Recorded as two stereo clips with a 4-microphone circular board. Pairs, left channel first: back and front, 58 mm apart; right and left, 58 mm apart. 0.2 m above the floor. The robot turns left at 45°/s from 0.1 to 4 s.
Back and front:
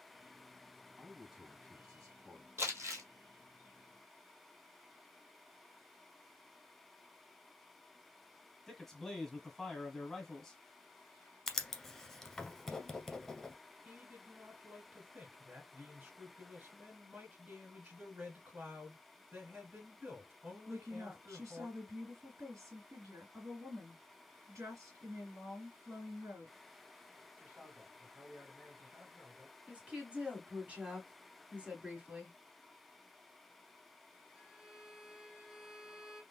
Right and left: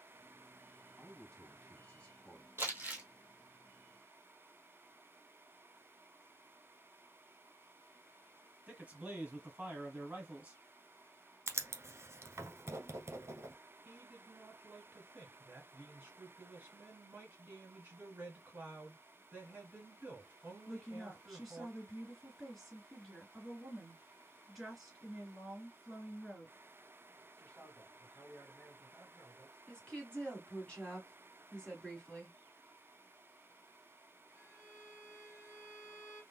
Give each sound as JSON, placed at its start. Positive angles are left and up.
{"t": 1.0, "sound": "a man speaking", "azimuth_deg": -35, "distance_m": 1.5}
{"t": 2.6, "sound": "crumpling", "azimuth_deg": 45, "distance_m": 1.1}
{"t": 8.7, "sound": "a man speaking", "azimuth_deg": 105, "distance_m": 1.2}
{"t": 11.5, "sound": "writing", "azimuth_deg": 95, "distance_m": 0.6}
{"t": 13.8, "sound": "a man speaking", "azimuth_deg": 35, "distance_m": 1.8}
{"t": 20.7, "sound": "a woman speaking", "azimuth_deg": -5, "distance_m": 2.5}
{"t": 27.4, "sound": "a man speaking", "azimuth_deg": -35, "distance_m": 1.8}
{"t": 29.7, "sound": "a woman speaking", "azimuth_deg": -40, "distance_m": 1.5}
{"t": 34.4, "sound": "a violin", "azimuth_deg": -90, "distance_m": 1.3}